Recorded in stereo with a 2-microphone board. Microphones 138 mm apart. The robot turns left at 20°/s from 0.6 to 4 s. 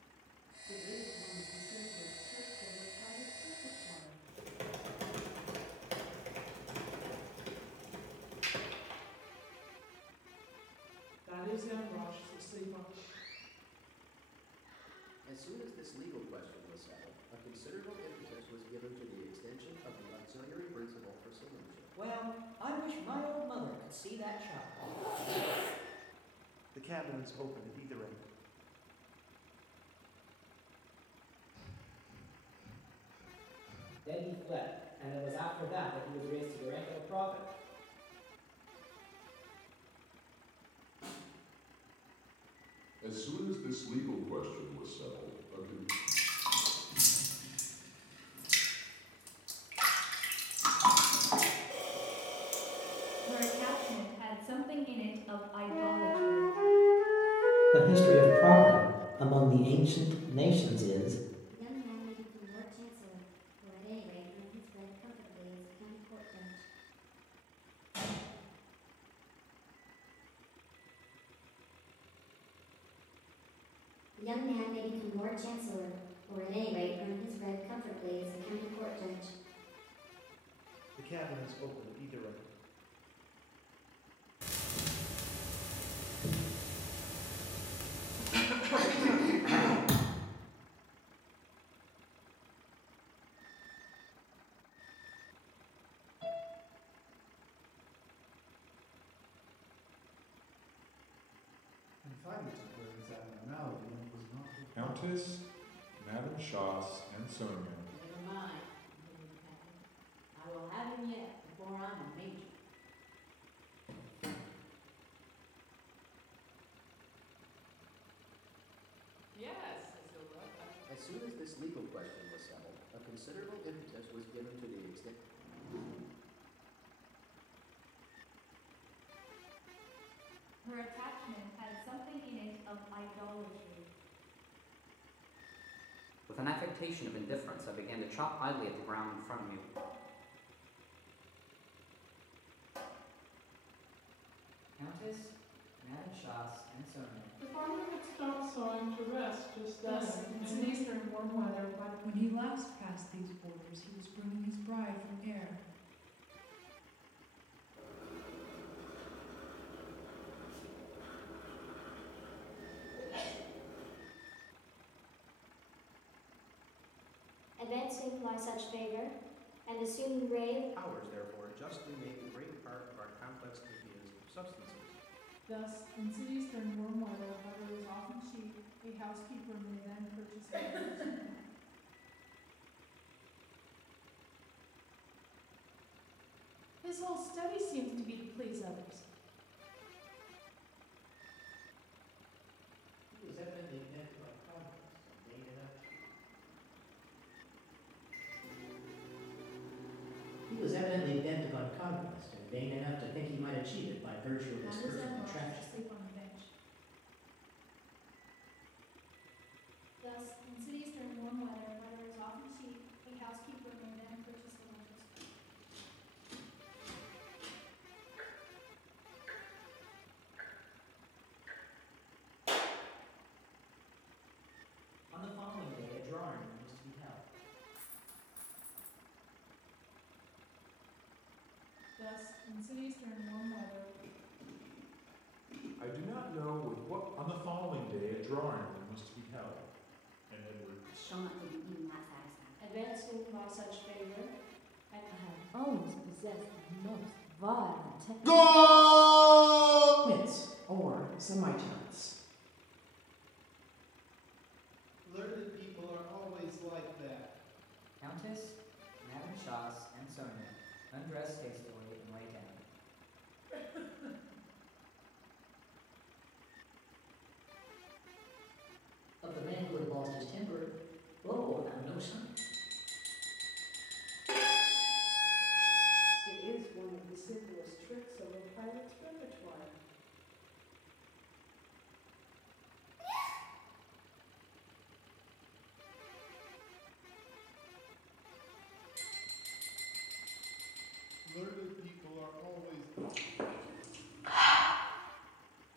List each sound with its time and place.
0.7 s a woman speaking: 145° left, 1.6 m; by 4.2 s 80° left, 1.6 m
4.3 s typing on a keyboard: 55° right (ahead or behind), 0.5 m
11.3 s a woman speaking: 90° right, 1.1 m
12.9 s a squeak: 35° left (ahead or behind), 1.4 m
15.3 s a man speaking: 30° right (ahead or behind), 0.8 m
22.0 s a man speaking: 40° right (ahead or behind), 0.8 m
24.8 s a zipper: 40° left (ahead or behind), 0.5 m
26.8 s a man speaking: 20° right (ahead or behind), 0.5 m
31.5 s breathing: 50° left (ahead or behind), 1.6 m
34.0 s a man speaking: 10° left (ahead or behind), 1.6 m
41.0 s a snare drum: 25° left (ahead or behind), 1.5 m
43.0 s a man speaking: 75° right (ahead or behind), 1.3 m
45.9 s dripping: 15° right (ahead or behind), 0.8 m
51.7 s a camera shutter: 60° right (ahead or behind), 0.8 m
53.3 s a woman speaking: 50° right (ahead or behind), 0.9 m
55.7 s a flute: 10° left (ahead or behind), 0.7 m
57.7 s a man speaking: 50° left (ahead or behind), 0.9 m
61.5 s a woman speaking: 65° right (ahead or behind), 0.7 m
67.9 s a gunshot: 15° left (ahead or behind), 1.2 m
74.2 s a woman speaking: 65° left (ahead or behind), 1.1 m
81.0 s a man speaking: 70° left (ahead or behind), 0.6 m
84.4 s a thud: 15° left (ahead or behind), 0.8 m
88.2 s throat clearing: 5° right (ahead or behind), 0.7 m
89.9 s a thud: 50° right (ahead or behind), 1.9 m
96.2 s a piano: 45° right (ahead or behind), 1.3 m
102.0 s a man speaking: 75° right (ahead or behind), 1.3 m
104.8 s a man speaking: 65° right (ahead or behind), 0.6 m
107.9 s a woman speaking: 45° right (ahead or behind), 1.1 m
113.9 s a drawer: 70° left (ahead or behind), 0.7 m
119.3 s a woman speaking: centre (ahead or behind), 0.9 m
120.9 s a man speaking: 30° right (ahead or behind), 0.6 m
125.2 s a whoosh: 30° right (ahead or behind), 0.9 m
130.6 s a woman speaking: 70° right (ahead or behind), 1.5 m
136.3 s a man speaking: 20° left (ahead or behind), 0.6 m
139.8 s a cupboard door: 20° right (ahead or behind), 1.0 m
144.8 s a man speaking: 60° right (ahead or behind), 1.1 m
147.4 s a woman speaking: 45° left (ahead or behind), 1.4 m
149.8 s a woman speaking: 25° left (ahead or behind), 1.6 m
152.0 s a woman speaking: 70° right (ahead or behind), 0.7 m
157.8 s writing: 20° left (ahead or behind), 1.2 m
163.0 s a sneeze: 50° left (ahead or behind), 0.9 m
167.6 s a woman speaking: 55° left (ahead or behind), 0.9 m
170.8 s a man speaking: centre (ahead or behind), 0.7 m
175.5 s a woman speaking: 20° right (ahead or behind), 0.8 m
180.5 s a giggle: 25° right (ahead or behind), 1.7 m
186.8 s a woman speaking: 5° right (ahead or behind), 0.7 m
193.1 s a man speaking: 35° left (ahead or behind), 1.1 m
195.8 s a microwave: 15° left (ahead or behind), 0.8 m
200.5 s a man speaking: 75° right (ahead or behind), 1.0 m
204.6 s a woman speaking: 70° right (ahead or behind), 1.2 m
210.0 s a woman speaking: 60° left (ahead or behind), 0.8 m
215.2 s scissors: 50° right (ahead or behind), 0.9 m
218.2 s ticking: 10° right (ahead or behind), 1.0 m
222.5 s a clap: 50° right (ahead or behind), 0.8 m
225.1 s a man speaking: 45° right (ahead or behind), 1.6 m
227.8 s a dropped coin: 20° left (ahead or behind), 0.5 m
232.0 s a woman speaking: 50° right (ahead or behind), 0.9 m
233.9 s chewing: 65° right (ahead or behind), 1.9 m
235.8 s a man speaking: 25° right (ahead or behind), 0.7 m
237.2 s a man speaking: 40° right (ahead or behind), 1.0 m
240.8 s a woman speaking: 25° right (ahead or behind), 0.7 m
242.6 s a woman speaking: 5° right (ahead or behind), 1.3 m
245.1 s a woman speaking: 35° right (ahead or behind), 0.5 m
248.2 s a shout: 15° left (ahead or behind), 0.7 m
250.0 s a woman speaking: 55° right (ahead or behind), 0.6 m
255.1 s a man speaking: 60° right (ahead or behind), 1.1 m
258.0 s a man speaking: 30° right (ahead or behind), 0.9 m
263.5 s a giggle: 25° right (ahead or behind), 1.7 m
269.2 s a man speaking: 50° left (ahead or behind), 2.0 m
272.3 s tapping: 55° right (ahead or behind), 1.1 m
274.3 s a violin: 15° left (ahead or behind), 0.6 m
276.2 s a woman speaking: 55° left (ahead or behind), 1.7 m
283.0 s a gasp: 5° right (ahead or behind), 1.0 m
288.9 s tapping: 55° right (ahead or behind), 1.6 m
291.2 s a man speaking: 70° left (ahead or behind), 0.7 m
293.0 s a pop: 55° right (ahead or behind), 0.9 m